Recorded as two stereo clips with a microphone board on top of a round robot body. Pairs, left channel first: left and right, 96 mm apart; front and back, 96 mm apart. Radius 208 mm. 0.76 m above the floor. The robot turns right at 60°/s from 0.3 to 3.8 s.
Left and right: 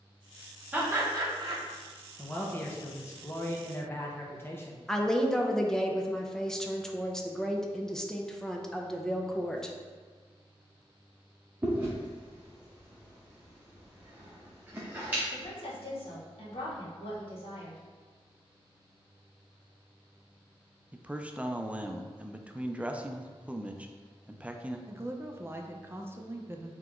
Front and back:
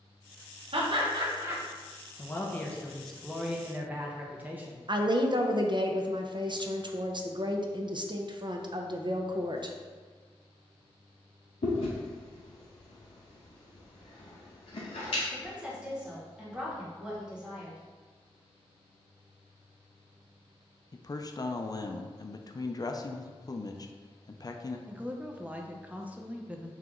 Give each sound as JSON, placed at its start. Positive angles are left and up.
{"t": 0.7, "sound": "laughter", "azimuth_deg": -165, "distance_m": 1.2}
{"t": 2.2, "sound": "a man speaking", "azimuth_deg": 30, "distance_m": 0.9}
{"t": 4.9, "sound": "a woman speaking", "azimuth_deg": 170, "distance_m": 0.7}
{"t": 11.6, "sound": "chewing", "azimuth_deg": -20, "distance_m": 0.6}
{"t": 15.3, "sound": "a woman speaking", "azimuth_deg": 100, "distance_m": 1.7}
{"t": 20.9, "sound": "a man speaking", "azimuth_deg": -20, "distance_m": 0.6}
{"t": 24.9, "sound": "a woman speaking", "azimuth_deg": -120, "distance_m": 0.7}